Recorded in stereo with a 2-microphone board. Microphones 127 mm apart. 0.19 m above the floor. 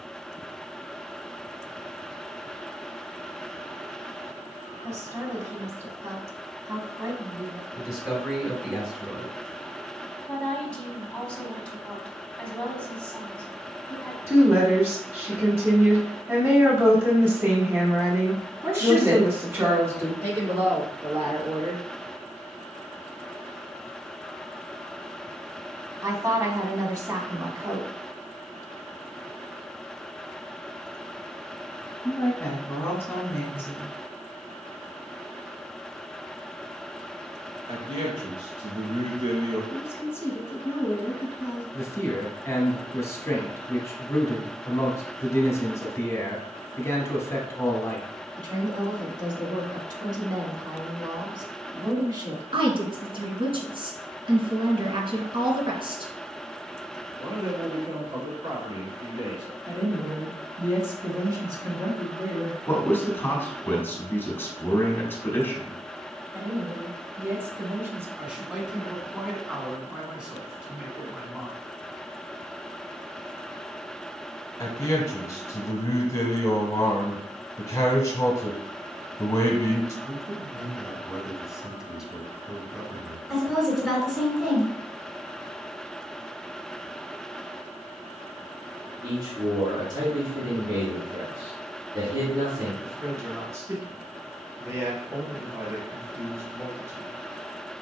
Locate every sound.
4.8 s a woman speaking: 25° right (ahead or behind), 1.2 m
7.8 s a man speaking: 5° right (ahead or behind), 1.8 m
10.3 s a woman speaking: 10° left (ahead or behind), 1.0 m
14.3 s a woman speaking: 20° right (ahead or behind), 1.1 m
18.6 s a woman speaking: 20° right (ahead or behind), 1.6 m
20.2 s a woman speaking: 50° right (ahead or behind), 2.5 m
26.0 s a woman speaking: 25° right (ahead or behind), 1.0 m
32.0 s a woman speaking: 20° left (ahead or behind), 1.6 m
37.7 s a man speaking: 50° right (ahead or behind), 2 m
39.7 s a woman speaking: 20° left (ahead or behind), 1.1 m
41.7 s a man speaking: 20° left (ahead or behind), 1.1 m
48.4 s a woman speaking: 35° right (ahead or behind), 1.5 m
52.5 s a woman speaking: 50° right (ahead or behind), 1.9 m
57.2 s a man speaking: 35° right (ahead or behind), 2.0 m
59.7 s a woman speaking: 30° right (ahead or behind), 1.9 m
62.7 s a man speaking: 15° left (ahead or behind), 1.2 m
66.3 s a woman speaking: 20° right (ahead or behind), 1.0 m
68.2 s a man speaking: 5° right (ahead or behind), 1.7 m
74.6 s a man speaking: 25° left (ahead or behind), 1.2 m
80.0 s a man speaking: 5° right (ahead or behind), 1.0 m
83.3 s a woman speaking: centre (ahead or behind), 1.6 m
89.0 s a man speaking: 35° right (ahead or behind), 2.0 m
92.8 s a man speaking: 25° right (ahead or behind), 1.1 m